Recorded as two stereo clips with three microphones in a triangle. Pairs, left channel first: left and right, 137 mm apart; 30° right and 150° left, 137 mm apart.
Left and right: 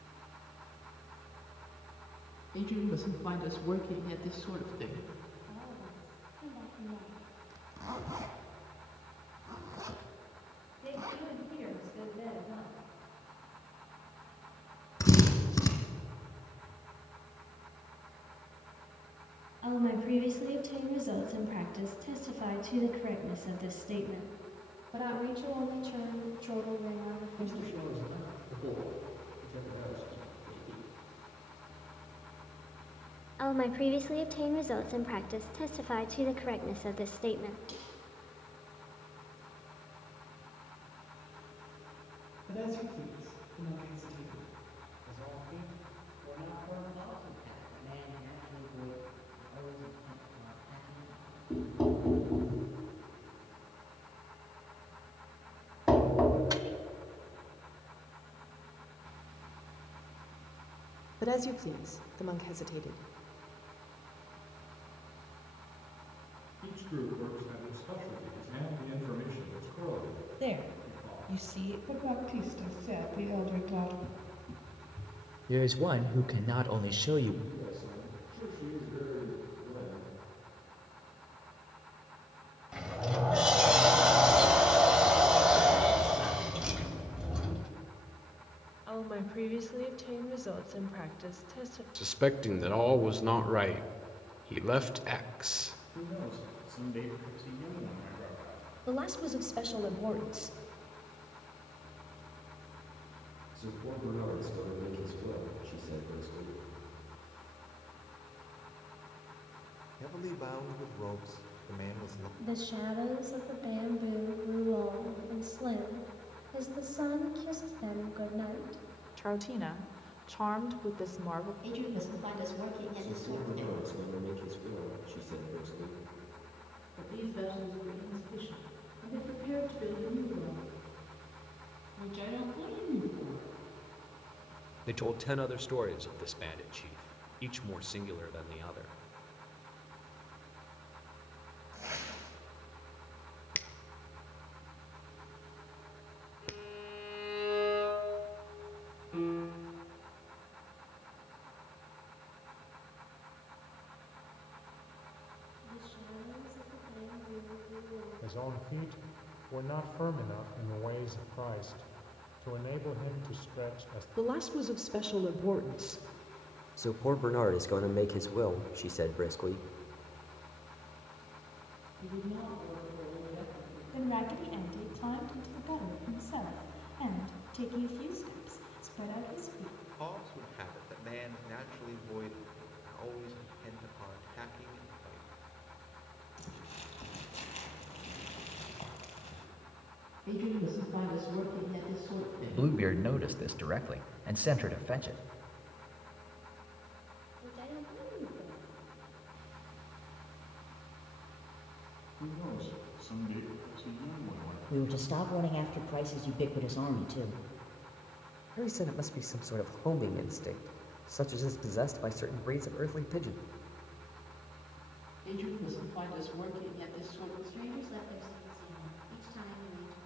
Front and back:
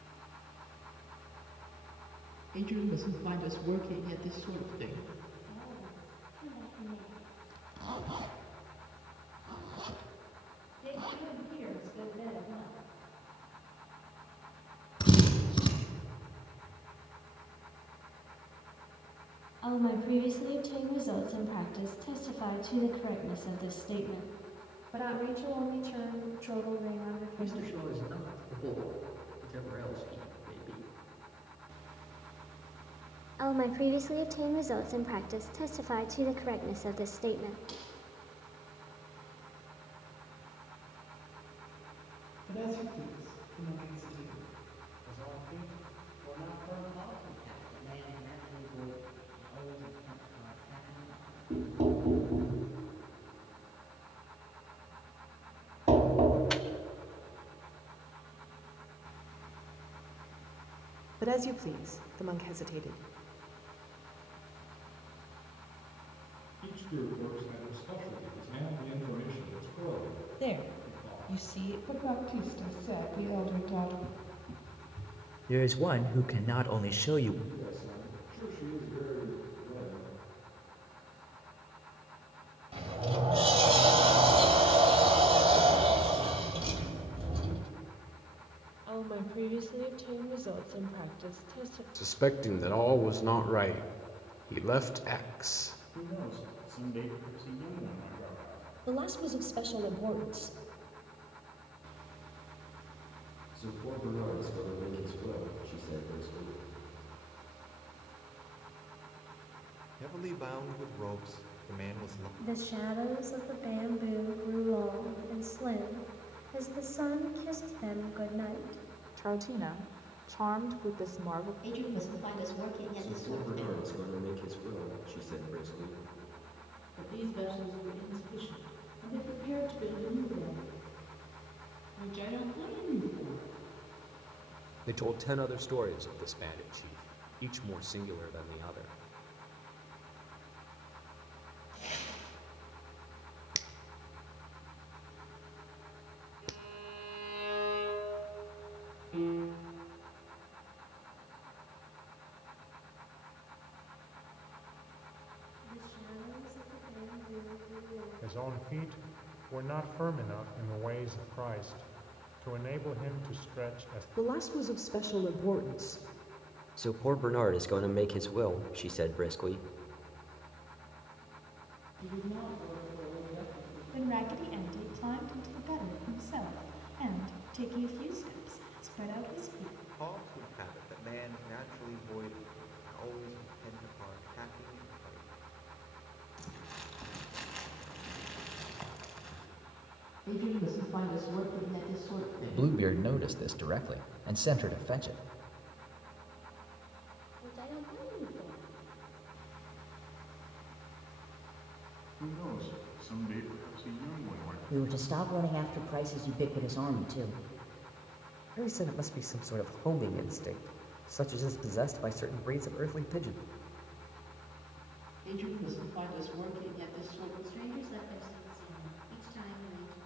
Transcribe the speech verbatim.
Adrian doesn't find us working at this sort of thing. Oh, and that's next. They shouldn't hear so bad, huh? All my previously obtained results in practice testify to the correctness of this statement. But Aunt Rachel only turned chortle ran out of mister Shaw is not the boy, whichever else he may be. All my previously obtained results in practice testify to the correctness of this statement. But as you please, come on against the table. As all fit, we're now firm thoughts and cast a man naturally void and always intent upon attacking the opposite. But as you please, the monk hesitated. Each group works at their specialties and the information that's correlated. There, you see, the Baptista said, the elder daughter. There is one who can not only show you. Yes, I'm sure she is very, well. All my previously obtained results in practice testify. Suspecting that all was not right, he left X. Who knows? Someday perhaps a young one might drop out. The last was of special importance. So poor Bernard's got to make his will, she said briskly. Heavily bound with ropes, the man was lost. The shadows of the bamboo grew long and slim as the sun kissed them good night. Troutina, charmed with this marvel. Adrian doesn't find us working at so this sort of thing. Bernard's got to make his will, she said briskly. But these vessels were insufficient, and they prepared to build a new well. Which I don't blame you for. They told ten other stories of this bandit chief, each more singular than the other. His own feet were not firm enough in the ways of Christ to enable him to stretch as the last was of special importance. So poor Bernard is going to make his will, she said briskly. He did not work very effectively. Then Raggedy Andy climbed into the gutter himself and, taking a few steps, spread out his feet. Hobbes would have it that man is naturally void and always intent upon attacking and fighting. Adrian doesn't find us working at this sort of thing. Bluebeard noticed this directly and sent her to fetch it. Which I don't blame you for. Who knows? Someday perhaps a young one might. We were to stop running after Price's ubiquitous army, too. Harry said it must be some sort of homing instinct, such as is possessed by certain breeds of earthly pigeon. Adrian doesn't find us working at this sort of thing. Strangers left their cities young. Each time they went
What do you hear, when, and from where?
2.5 s a woman speaking: 155° left, 3.5 m; by 5.1 s straight behind, 3.5 m
5.5 s a woman speaking: 20° right, 3 m
7.5 s a zipper: 155° right, 1.6 m
10.8 s a woman speaking: 5° right, 9 m
15.0 s a drill: 25° left, 2 m
19.6 s a woman speaking: 85° right, 3 m
24.9 s a woman speaking: 140° right, 2.5 m
27.4 s a man speaking: 120° right, 6 m
33.4 s a woman speaking: 155° left, 0.9 m
37.7 s a snare drum: 120° right, 5 m
42.5 s a woman speaking: 10° left, 8.5 m
45.0 s a man speaking: 100° right, 9.5 m
46.9 s a man speaking: 100° right, 6.5 m
51.5 s knocking: 175° right, 1.7 m
56.5 s a microwave: 110° right, 0.8 m
61.2 s a woman speaking: 105° left, 1.0 m
66.6 s a man speaking: 20° right, 5 m
70.4 s a woman speaking: 60° right, 1.7 m
71.9 s a woman speaking: 80° right, 3 m
74.0 s a cupboard door: 150° right, 3 m
75.5 s a man speaking: 80° right, 0.9 m
77.4 s a man speaking: 35° right, 8.5 m
82.7 s a sliding door: 170° right, 2.0 m
88.9 s a woman speaking: straight behind, 1.5 m
92.0 s a man speaking: 10° right, 0.9 m
96.0 s a man speaking: 5° left, 6 m
98.9 s a woman speaking: 175° right, 1.9 m
103.5 s a man speaking: 80° right, 7.5 m
110.0 s a man speaking: 65° left, 1.6 m
112.4 s a woman speaking: 140° right, 2.5 m
119.2 s a woman speaking: straight behind, 1.0 m
121.6 s a woman speaking: 55° right, 3.5 m
123.0 s a man speaking: 120° right, 6 m
127.0 s a woman speaking: 10° left, 6 m
132.0 s a woman speaking: 55° right, 4 m
134.9 s a man speaking: 175° left, 0.8 m
141.7 s a whoosh: 25° right, 2.5 m
143.6 s a finger snap: 150° left, 0.6 m
146.4 s a violin: 5° right, 6.5 m
149.1 s a piano: 170° right, 2.5 m
155.6 s a woman speaking: 140° right, 5 m
158.2 s a man speaking: 75° left, 1.2 m
164.2 s a woman speaking: 15° right, 1.0 m
166.8 s a man speaking: 45° left, 0.9 m
172.0 s a woman speaking: 100° right, 9 m
173.9 s a woman speaking: 130° left, 3 m
180.0 s a man speaking: 10° left, 1.5 m
186.4 s crumpling: 55° left, 3 m
190.3 s a woman speaking: 95° right, 3.5 m
192.5 s a man speaking: 165° right, 1.2 m
197.4 s a woman speaking: 90° right, 1.8 m
202.2 s a man speaking: 50° left, 3.5 m
204.7 s a man speaking: 95° left, 1.2 m
208.6 s a man speaking: 30° left, 1.1 m
215.2 s a woman speaking: 130° left, 3 m
217.4 s a woman speaking: 30° right, 6 m